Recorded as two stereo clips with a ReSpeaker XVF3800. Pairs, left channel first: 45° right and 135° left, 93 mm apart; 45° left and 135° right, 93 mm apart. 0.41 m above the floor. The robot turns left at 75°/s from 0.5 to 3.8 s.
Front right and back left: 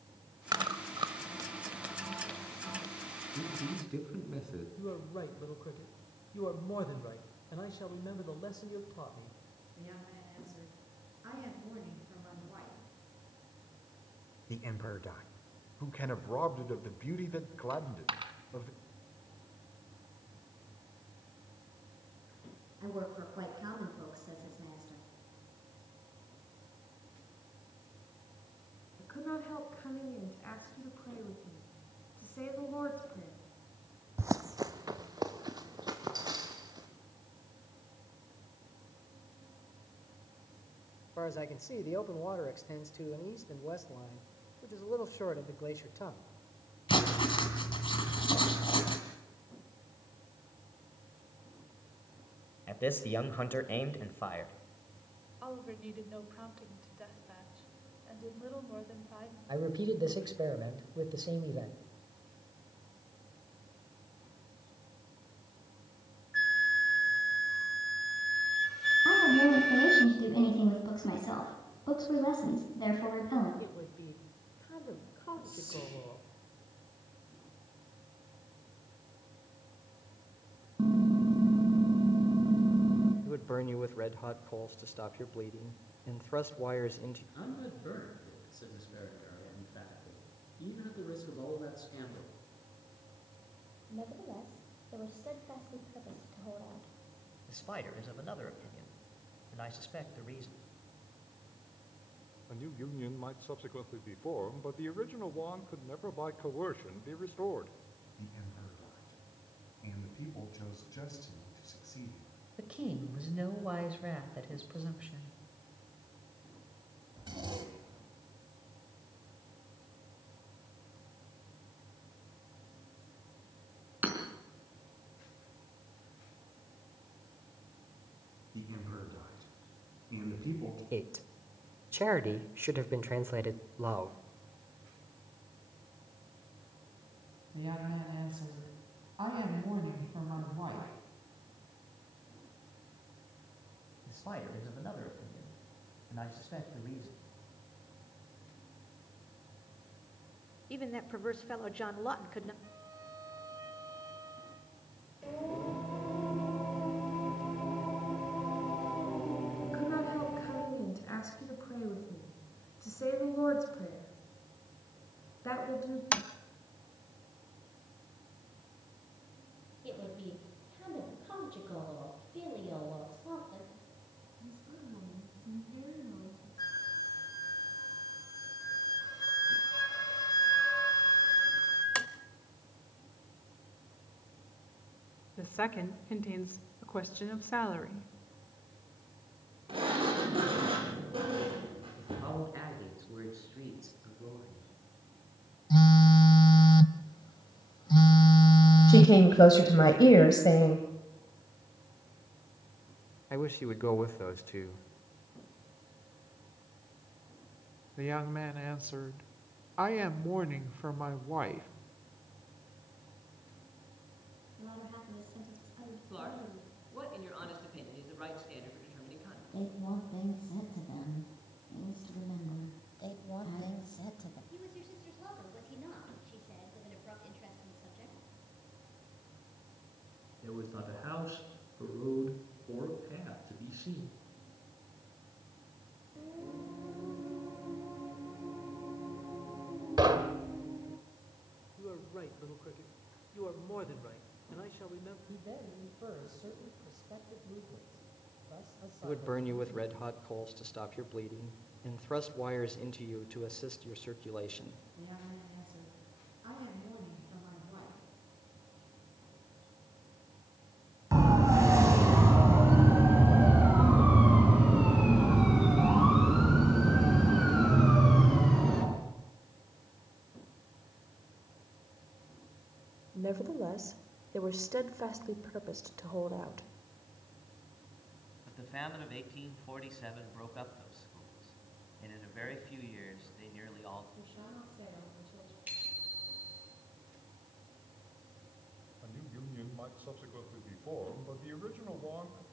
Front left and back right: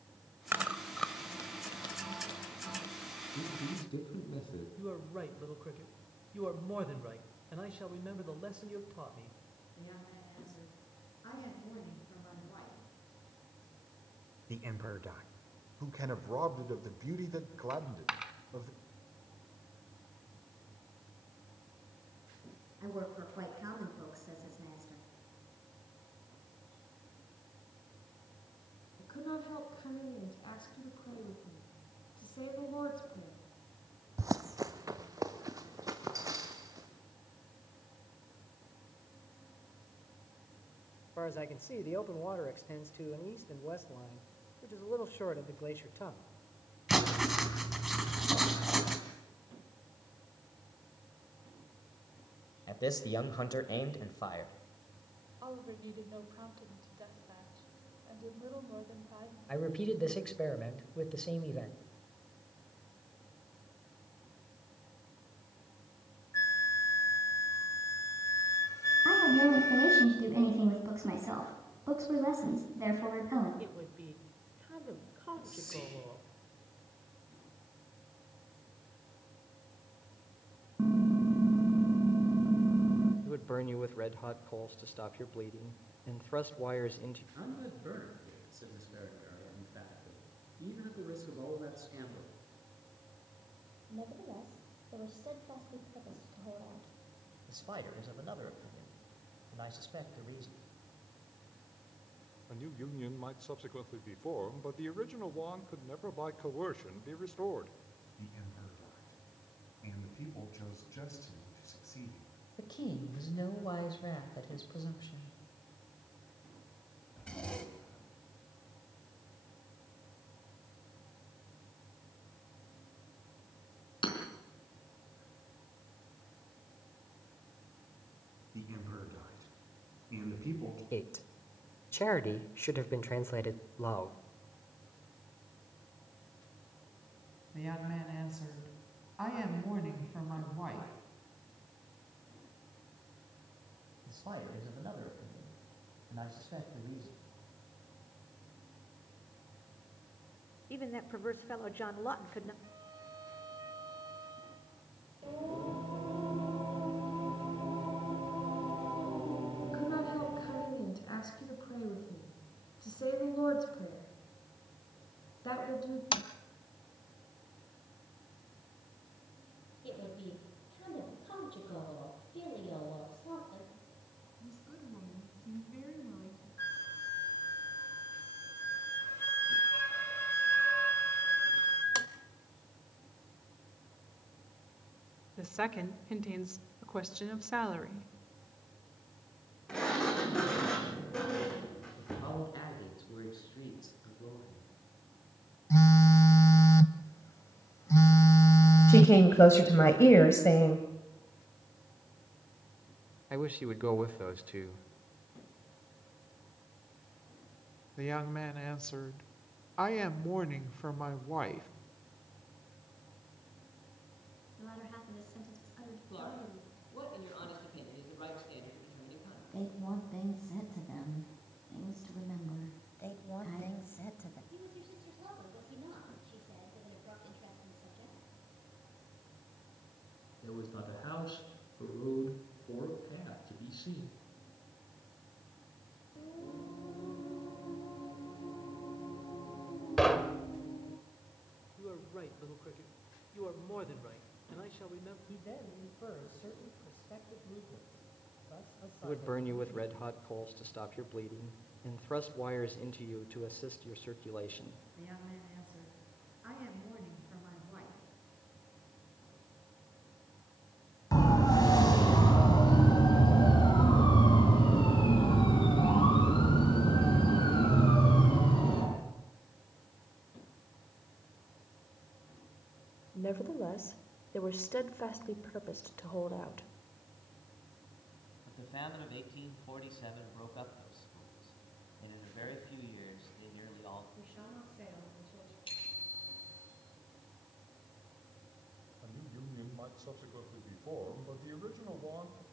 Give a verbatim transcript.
Different method. You are right, little cricket. You are more than right, and I shall remember the lesson you have taught me. The young man answered, I have warning from my wife. The emperor died. Who can have robbed it of the beauty that gladdened it? Of the... I work for quite common folks, says his master. I could not help coming in to ask you to pray with me, to say the Lord's Prayer. As far as I can see, the open water extends to an east and west line, which is a little short of the glacier tongue. At this, the young hunter aimed and fired. Oliver needed no prompting to dispatch, and in little more than five minutes... I repeated this experiment with the same event. I have no inclination to do anything with books myself. Books were lessons, therefore repellent. It would be kind of conjugal. It would burn you with red-hot coals to stop your bleeding, and thrust wires into... I'm not burned, said Miss Berengaria emphatically, even at the risk of all that scandal. Nevertheless, they were steadfastly purposed to hold out. The spider is of another opinion, and I suspect the reason. A new union might subsequently be formed, but the original one could never by coercion be restored. The emperor died, and the people chose Justine to succeed him. The king was no wise wrath at his presumption. The emperor died, and the people... Eight. Charity should have been translated love. The young man answered, I am mourning for my wife. The spider is of another opinion, and I suspect the reason. Even that perverse fellow John Lawton could not... ask you to pray with me, to say the Lord's Prayer. That will do. It would be kind of conjugal, filial, softer. Miss Goodwoman seemed very low. The second contains a question of salary. All agates were its streets of glory. She came closer to my ear, saying, I wish you would go with those two. The young man answered, I am mourning for my wife. The latter half of this sentence was uttered. Clark, what, in your honest opinion, is the right standard for determining kindness? Take one thing said to them. Things to remember. Take one I... thing said to them. He was your sister's lover, was he not? She said, with an abrupt interest in the subject. There was not a house, a road, or a path to be seen. You are right, little cricket. You are more than right, and I shall remember. He then infers certain prospective movements. It would burn you with red-hot coals to stop your bleeding, and thrust wires into you to assist your circulation. The young man answered, I am mourning for my wife. Nevertheless, they were steadfastly purposed to hold out. The famine of eighteen forty-seven broke up those schools, and in a very few years they nearly all... They shall not fail until... A new union might subsequently be formed, but the original one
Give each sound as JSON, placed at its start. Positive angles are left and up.
{"t": 0.5, "sound": "chewing", "azimuth_deg": 165, "distance_m": 1.2}
{"t": 3.4, "sound": "a man speaking", "azimuth_deg": 85, "distance_m": 3.5}
{"t": 4.8, "sound": "a man speaking", "azimuth_deg": -60, "distance_m": 1.5}
{"t": 9.8, "sound": "a woman speaking", "azimuth_deg": 85, "distance_m": 7.0}
{"t": 14.5, "sound": "a man speaking", "azimuth_deg": -85, "distance_m": 1.2}
{"t": 15.8, "sound": "a man speaking", "azimuth_deg": -105, "distance_m": 1.3}
{"t": 17.7, "sound": "a dropped coin", "azimuth_deg": 140, "distance_m": 1.2}
{"t": 22.8, "sound": "a woman speaking", "azimuth_deg": 175, "distance_m": 5.5}
{"t": 29.0, "sound": "a woman speaking", "azimuth_deg": 25, "distance_m": 4.0}
{"t": 34.2, "sound": "running footsteps", "azimuth_deg": -175, "distance_m": 0.6}
{"t": 41.2, "sound": "a man speaking", "azimuth_deg": -10, "distance_m": 1.2}
{"t": 46.9, "sound": "writing", "azimuth_deg": -50, "distance_m": 2.5}
{"t": 52.7, "sound": "a man speaking", "azimuth_deg": 15, "distance_m": 1.6}
{"t": 55.4, "sound": "a woman speaking", "azimuth_deg": -145, "distance_m": 2.0}
{"t": 59.5, "sound": "a man speaking", "azimuth_deg": 125, "distance_m": 1.8}
{"t": 66.3, "sound": "a flute", "azimuth_deg": 40, "distance_m": 0.9}
{"t": 69.0, "sound": "a woman speaking", "azimuth_deg": -80, "distance_m": 3.0}
{"t": 73.6, "sound": "a woman speaking", "azimuth_deg": -70, "distance_m": 1.7}
{"t": 75.4, "sound": "whispering", "azimuth_deg": 130, "distance_m": 8.0}
{"t": 80.8, "sound": "typing on a keyboard", "azimuth_deg": 165, "distance_m": 2.0}
{"t": 83.2, "sound": "a man speaking", "azimuth_deg": -5, "distance_m": 0.9}
{"t": 87.3, "sound": "a man speaking", "azimuth_deg": -85, "distance_m": 5.0}
{"t": 93.9, "sound": "a woman speaking", "azimuth_deg": -160, "distance_m": 2.0}
{"t": 97.5, "sound": "a man speaking", "azimuth_deg": -120, "distance_m": 2.5}
{"t": 102.5, "sound": "a man speaking", "azimuth_deg": -25, "distance_m": 0.8}
{"t": 108.2, "sound": "a man speaking", "azimuth_deg": -5, "distance_m": 3.5}
{"t": 112.6, "sound": "a woman speaking", "azimuth_deg": 60, "distance_m": 1.7}
{"t": 117.2, "sound": "a zipper", "azimuth_deg": 120, "distance_m": 3.0}
{"t": 124.0, "sound": "hammering", "azimuth_deg": 65, "distance_m": 4.0}
{"t": 128.5, "sound": "a man speaking", "azimuth_deg": 175, "distance_m": 5.5}
{"t": 130.9, "sound": "a man speaking", "azimuth_deg": 90, "distance_m": 1.1}
{"t": 137.5, "sound": "a woman speaking", "azimuth_deg": 140, "distance_m": 3.5}
{"t": 144.1, "sound": "a man speaking", "azimuth_deg": -110, "distance_m": 2.0}
{"t": 150.7, "sound": "a woman speaking", "azimuth_deg": 20, "distance_m": 1.1}
{"t": 152.6, "sound": "a violin", "azimuth_deg": -175, "distance_m": 1.4}
{"t": 155.2, "sound": "singing", "azimuth_deg": -135, "distance_m": 9.0}
{"t": 159.6, "sound": "a woman speaking", "azimuth_deg": 10, "distance_m": 5.0}
{"t": 166.1, "sound": "tapping", "azimuth_deg": 30, "distance_m": 0.8}
{"t": 169.8, "sound": "a woman speaking", "azimuth_deg": 65, "distance_m": 9.5}
{"t": 174.4, "sound": "a woman speaking", "azimuth_deg": 135, "distance_m": 3.5}
{"t": 176.6, "sound": "a flute", "azimuth_deg": -15, "distance_m": 2.5}
{"t": 181.9, "sound": "tapping", "azimuth_deg": -120, "distance_m": 0.7}
{"t": 185.4, "sound": "a woman speaking", "azimuth_deg": -65, "distance_m": 0.9}
{"t": 189.7, "sound": "a sliding door", "azimuth_deg": 125, "distance_m": 4.0}
{"t": 192.0, "sound": "a man speaking", "azimuth_deg": 85, "distance_m": 6.5}
{"t": 195.7, "sound": "a phone buzzing", "azimuth_deg": -10, "distance_m": 0.5}
{"t": 198.9, "sound": "a woman speaking", "azimuth_deg": -10, "distance_m": 1.8}
{"t": 203.3, "sound": "a man speaking", "azimuth_deg": -75, "distance_m": 0.8}
{"t": 208.0, "sound": "a woman speaking", "azimuth_deg": 105, "distance_m": 0.8}
{"t": 214.6, "sound": "a woman speaking", "azimuth_deg": 125, "distance_m": 4.5}
{"t": 216.1, "sound": "a man speaking", "azimuth_deg": 55, "distance_m": 5.0}
{"t": 219.5, "sound": "a woman speaking", "azimuth_deg": -40, "distance_m": 2.5}
{"t": 223.0, "sound": "a woman speaking", "azimuth_deg": -15, "distance_m": 1.9}
{"t": 224.5, "sound": "a woman speaking", "azimuth_deg": -140, "distance_m": 7.5}
{"t": 230.4, "sound": "a man speaking", "azimuth_deg": 80, "distance_m": 5.0}
{"t": 236.2, "sound": "singing", "azimuth_deg": 80, "distance_m": 2.5}
{"t": 240.0, "sound": "knocking", "azimuth_deg": 130, "distance_m": 1.5}
{"t": 241.8, "sound": "a man speaking", "azimuth_deg": -10, "distance_m": 1.5}
{"t": 245.3, "sound": "a man speaking", "azimuth_deg": 110, "distance_m": 2.0}
{"t": 249.0, "sound": "a man speaking", "azimuth_deg": 15, "distance_m": 1.1}
{"t": 255.0, "sound": "a woman speaking", "azimuth_deg": 150, "distance_m": 6.0}
{"t": 261.1, "sound": "a siren", "azimuth_deg": 90, "distance_m": 3.5}
{"t": 273.1, "sound": "a woman speaking", "azimuth_deg": 100, "distance_m": 1.3}
{"t": 278.5, "sound": "a man speaking", "azimuth_deg": 40, "distance_m": 2.5}
{"t": 284.1, "sound": "a woman speaking", "azimuth_deg": 140, "distance_m": 8.0}
{"t": 285.7, "sound": "a bicycle bell", "azimuth_deg": 65, "distance_m": 7.0}
{"t": 289.0, "sound": "a man speaking", "azimuth_deg": -160, "distance_m": 2.5}